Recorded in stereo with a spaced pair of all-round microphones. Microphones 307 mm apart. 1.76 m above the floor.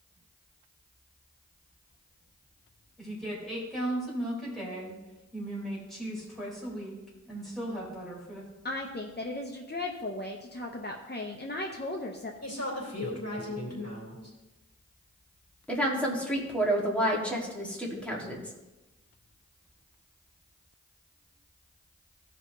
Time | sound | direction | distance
3.0 | a woman speaking | centre (ahead or behind) | 3.5 m
8.7 | a woman speaking | 35° left (ahead or behind) | 0.6 m
12.4 | a woman speaking | 55° left (ahead or behind) | 3.5 m
15.7 | a woman speaking | 5° left (ahead or behind) | 1.5 m